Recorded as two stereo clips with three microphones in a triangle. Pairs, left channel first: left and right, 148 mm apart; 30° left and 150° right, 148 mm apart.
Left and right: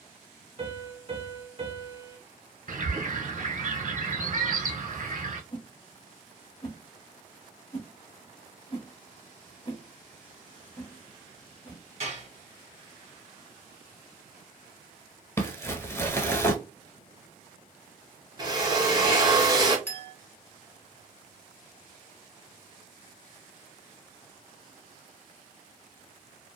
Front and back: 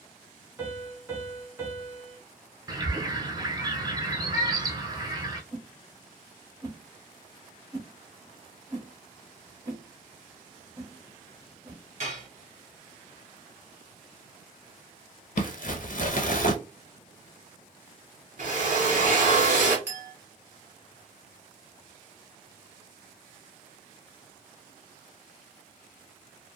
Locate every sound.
0.6 s a piano: 80° right, 1.3 m
2.7 s a bird: 90° right, 0.6 m
5.5 s a whoosh: 145° left, 1.0 m
12.0 s dishes clattering: 120° right, 1.7 m
15.4 s crumpling: 20° left, 0.5 m
18.4 s a drill: 150° right, 1.1 m
19.9 s a clink: 150° left, 0.9 m